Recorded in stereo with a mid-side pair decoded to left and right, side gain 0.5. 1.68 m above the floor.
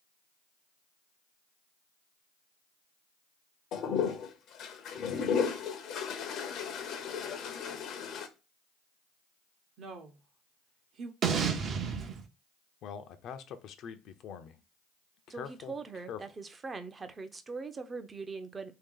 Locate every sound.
3.7 s a toilet flushing: 65° left, 0.7 m
9.8 s a woman speaking: 60° right, 0.9 m
11.2 s an explosion: 55° right, 0.6 m
12.8 s a man speaking: 65° left, 0.5 m
15.3 s a woman speaking: 30° right, 0.6 m